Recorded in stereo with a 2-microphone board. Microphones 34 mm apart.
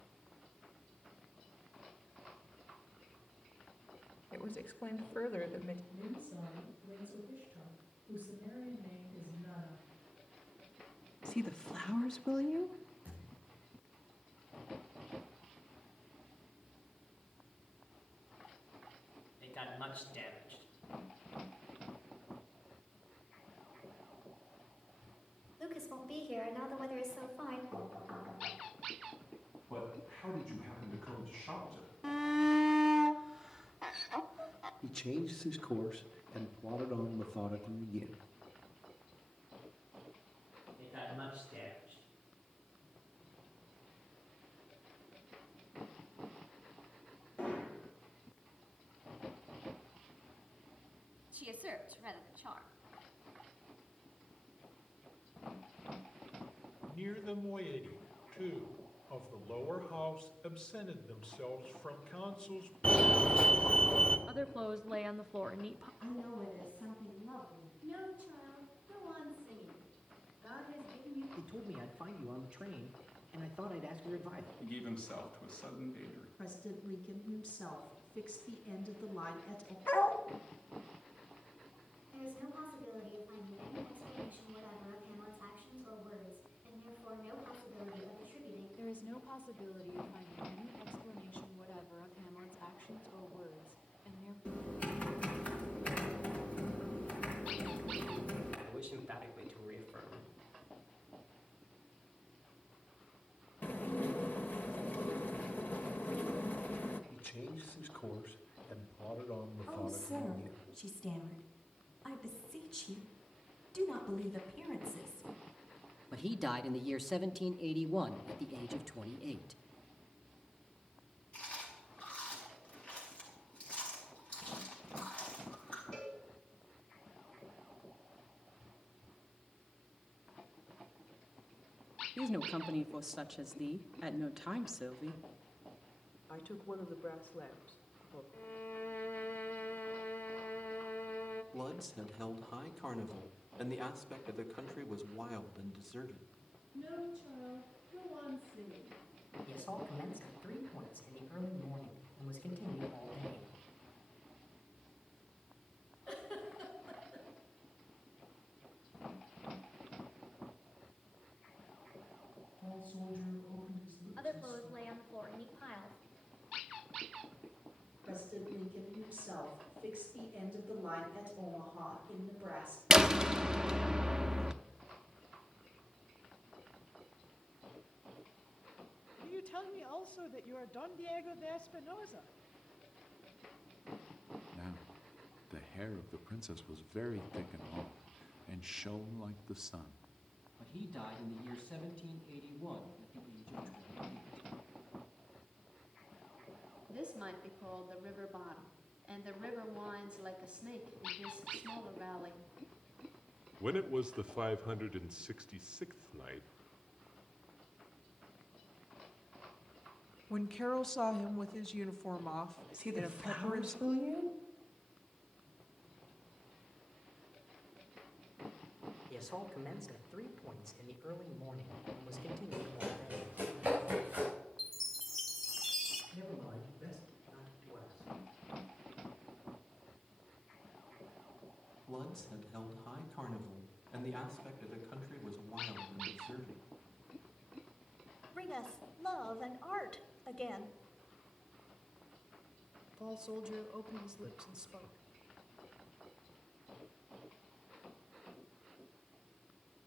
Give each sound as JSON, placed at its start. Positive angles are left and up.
{"t": 4.3, "sound": "a woman speaking", "side_deg": 60, "distance_m": 1.6}
{"t": 5.9, "sound": "a woman speaking", "side_deg": -40, "distance_m": 7.5}
{"t": 11.2, "sound": "a woman speaking", "side_deg": 20, "distance_m": 0.7}
{"t": 13.1, "sound": "a thud", "side_deg": -45, "distance_m": 8.5}
{"t": 19.4, "sound": "a man speaking", "side_deg": 50, "distance_m": 4.0}
{"t": 25.6, "sound": "a woman speaking", "side_deg": 10, "distance_m": 3.0}
{"t": 27.7, "sound": "knocking", "side_deg": -20, "distance_m": 6.5}
{"t": 29.7, "sound": "a man speaking", "side_deg": 5, "distance_m": 4.5}
{"t": 32.0, "sound": "a shout", "side_deg": -15, "distance_m": 0.7}
{"t": 34.8, "sound": "a man speaking", "side_deg": 15, "distance_m": 1.1}
{"t": 40.8, "sound": "a man speaking", "side_deg": -30, "distance_m": 6.0}
{"t": 47.4, "sound": "hammering", "side_deg": 30, "distance_m": 5.5}
{"t": 51.3, "sound": "a woman speaking", "side_deg": -45, "distance_m": 1.3}
{"t": 56.9, "sound": "a man speaking", "side_deg": 20, "distance_m": 1.8}
{"t": 62.8, "sound": "a fire alarm", "side_deg": 35, "distance_m": 2.0}
{"t": 64.3, "sound": "a woman speaking", "side_deg": -20, "distance_m": 0.6}
{"t": 66.0, "sound": "a woman speaking", "side_deg": 30, "distance_m": 4.5}
{"t": 67.8, "sound": "a woman speaking", "side_deg": -35, "distance_m": 6.0}
{"t": 71.3, "sound": "a man speaking", "side_deg": -25, "distance_m": 1.3}
{"t": 74.6, "sound": "a man speaking", "side_deg": 25, "distance_m": 3.0}
{"t": 76.4, "sound": "a woman speaking", "side_deg": 25, "distance_m": 5.0}
{"t": 79.9, "sound": "a dog barking", "side_deg": 70, "distance_m": 1.2}
{"t": 82.1, "sound": "a woman speaking", "side_deg": -45, "distance_m": 7.0}
{"t": 88.8, "sound": "a woman speaking", "side_deg": 50, "distance_m": 1.8}
{"t": 94.5, "sound": "typing on a keyboard", "side_deg": 35, "distance_m": 3.5}
{"t": 98.7, "sound": "a man speaking", "side_deg": -30, "distance_m": 3.0}
{"t": 103.6, "sound": "dishes clattering", "side_deg": 65, "distance_m": 1.4}
{"t": 107.1, "sound": "a man speaking", "side_deg": 70, "distance_m": 1.9}
{"t": 109.7, "sound": "a woman speaking", "side_deg": 10, "distance_m": 4.0}
{"t": 116.1, "sound": "a man speaking", "side_deg": -5, "distance_m": 0.9}
{"t": 121.3, "sound": "chewing", "side_deg": 30, "distance_m": 5.0}
{"t": 125.9, "sound": "a cowbell", "side_deg": 25, "distance_m": 6.5}
{"t": 132.2, "sound": "a woman speaking", "side_deg": -10, "distance_m": 0.9}
{"t": 136.3, "sound": "a woman speaking", "side_deg": 55, "distance_m": 1.6}
{"t": 138.3, "sound": "a violin", "side_deg": 65, "distance_m": 0.7}
{"t": 141.5, "sound": "a man speaking", "side_deg": 0, "distance_m": 1.4}
{"t": 146.7, "sound": "a woman speaking", "side_deg": -20, "distance_m": 9.0}
{"t": 149.5, "sound": "a man speaking", "side_deg": 50, "distance_m": 3.0}
{"t": 156.1, "sound": "a giggle", "side_deg": 20, "distance_m": 5.5}
{"t": 162.6, "sound": "a man speaking", "side_deg": 40, "distance_m": 6.0}
{"t": 164.2, "sound": "a woman speaking", "side_deg": 35, "distance_m": 2.5}
{"t": 168.1, "sound": "a woman speaking", "side_deg": -35, "distance_m": 9.5}
{"t": 172.9, "sound": "a door slam", "side_deg": -20, "distance_m": 0.6}
{"t": 179.2, "sound": "a woman speaking", "side_deg": 35, "distance_m": 0.7}
{"t": 184.5, "sound": "a man speaking", "side_deg": -15, "distance_m": 0.6}
{"t": 190.6, "sound": "a man speaking", "side_deg": 30, "distance_m": 4.0}
{"t": 196.9, "sound": "a woman speaking", "side_deg": -30, "distance_m": 1.4}
{"t": 203.6, "sound": "a man speaking", "side_deg": -30, "distance_m": 0.7}
{"t": 210.3, "sound": "a woman speaking", "side_deg": 15, "distance_m": 0.7}
{"t": 212.7, "sound": "a woman speaking", "side_deg": -25, "distance_m": 2.0}
{"t": 219.1, "sound": "a man speaking", "side_deg": 10, "distance_m": 2.0}
{"t": 222.5, "sound": "running footsteps", "side_deg": -35, "distance_m": 9.5}
{"t": 224.6, "sound": "a chime", "side_deg": 0, "distance_m": 1.9}
{"t": 226.1, "sound": "a man speaking", "side_deg": -10, "distance_m": 7.5}
{"t": 231.9, "sound": "a man speaking", "side_deg": 10, "distance_m": 3.0}
{"t": 238.3, "sound": "a woman speaking", "side_deg": 25, "distance_m": 1.4}
{"t": 243.0, "sound": "a man speaking", "side_deg": -20, "distance_m": 0.8}